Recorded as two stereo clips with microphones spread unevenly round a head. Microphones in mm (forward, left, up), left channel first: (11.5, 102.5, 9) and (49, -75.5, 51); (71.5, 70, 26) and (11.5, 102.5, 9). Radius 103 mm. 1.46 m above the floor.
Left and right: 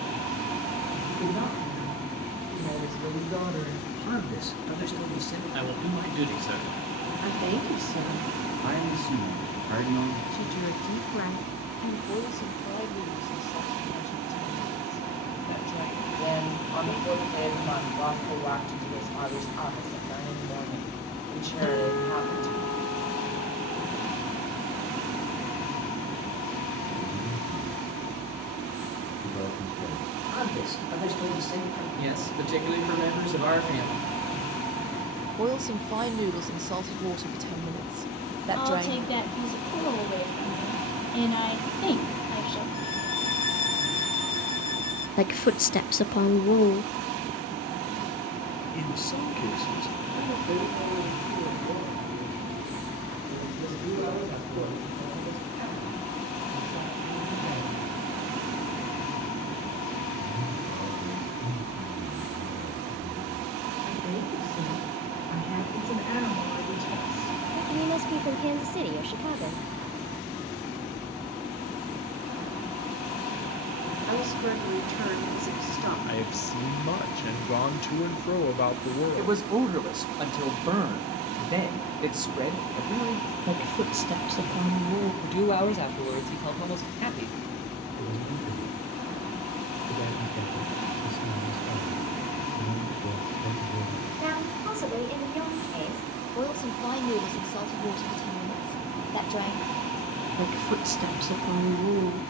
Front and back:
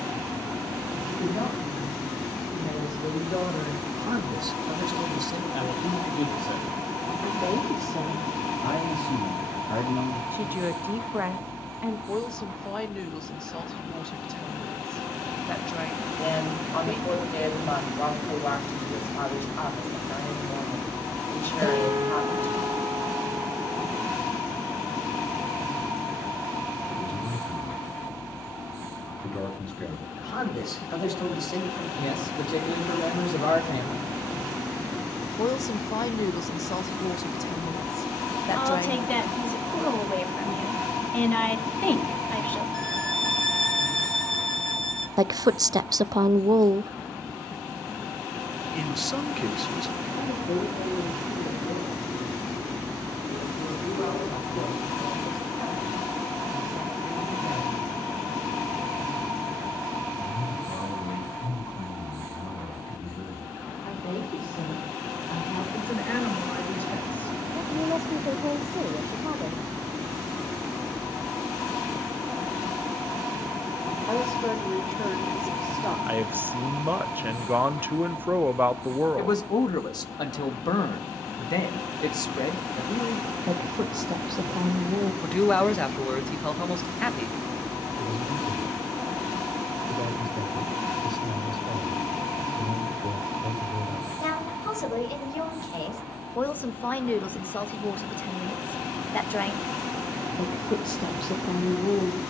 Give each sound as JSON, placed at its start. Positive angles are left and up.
{"t": 1.1, "sound": "a woman speaking", "azimuth_deg": -15, "distance_m": 6.5}
{"t": 3.9, "sound": "a man speaking", "azimuth_deg": 140, "distance_m": 3.5}
{"t": 5.5, "sound": "a man speaking", "azimuth_deg": -60, "distance_m": 2.5}
{"t": 7.2, "sound": "a woman speaking", "azimuth_deg": -110, "distance_m": 3.5}
{"t": 8.6, "sound": "a man speaking", "azimuth_deg": -60, "distance_m": 4.5}
{"t": 10.3, "sound": "a woman speaking", "azimuth_deg": 90, "distance_m": 1.6}
{"t": 12.1, "sound": "a woman speaking", "azimuth_deg": 50, "distance_m": 2.5}
{"t": 16.2, "sound": "a woman speaking", "azimuth_deg": 30, "distance_m": 6.5}
{"t": 21.6, "sound": "a guitar", "azimuth_deg": 105, "distance_m": 1.1}
{"t": 26.9, "sound": "a man speaking", "azimuth_deg": 35, "distance_m": 5.5}
{"t": 30.2, "sound": "a man speaking", "azimuth_deg": -10, "distance_m": 8.0}
{"t": 32.0, "sound": "a man speaking", "azimuth_deg": -50, "distance_m": 5.0}
{"t": 35.4, "sound": "a woman speaking", "azimuth_deg": -20, "distance_m": 0.6}
{"t": 38.5, "sound": "a woman speaking", "azimuth_deg": 35, "distance_m": 3.5}
{"t": 42.7, "sound": "a violin", "azimuth_deg": 45, "distance_m": 2.5}
{"t": 45.2, "sound": "a woman speaking", "azimuth_deg": 140, "distance_m": 0.6}
{"t": 48.7, "sound": "a man speaking", "azimuth_deg": 65, "distance_m": 2.0}
{"t": 50.1, "sound": "a woman speaking", "azimuth_deg": -55, "distance_m": 4.0}
{"t": 53.7, "sound": "a man speaking", "azimuth_deg": -30, "distance_m": 6.0}
{"t": 60.2, "sound": "a man speaking", "azimuth_deg": -45, "distance_m": 6.5}
{"t": 63.9, "sound": "a woman speaking", "azimuth_deg": -35, "distance_m": 4.5}
{"t": 65.7, "sound": "a woman speaking", "azimuth_deg": 30, "distance_m": 7.0}
{"t": 67.5, "sound": "a woman speaking", "azimuth_deg": -130, "distance_m": 0.6}
{"t": 74.1, "sound": "a woman speaking", "azimuth_deg": -110, "distance_m": 3.5}
{"t": 76.1, "sound": "a man speaking", "azimuth_deg": 100, "distance_m": 0.7}
{"t": 79.2, "sound": "a man speaking", "azimuth_deg": -15, "distance_m": 2.0}
{"t": 83.5, "sound": "a woman speaking", "azimuth_deg": -135, "distance_m": 1.8}
{"t": 85.2, "sound": "a man speaking", "azimuth_deg": 45, "distance_m": 2.0}
{"t": 88.0, "sound": "a man speaking", "azimuth_deg": 150, "distance_m": 4.0}
{"t": 94.2, "sound": "a woman speaking", "azimuth_deg": 0, "distance_m": 7.5}
{"t": 96.3, "sound": "a woman speaking", "azimuth_deg": 35, "distance_m": 1.9}
{"t": 100.4, "sound": "a woman speaking", "azimuth_deg": -80, "distance_m": 2.0}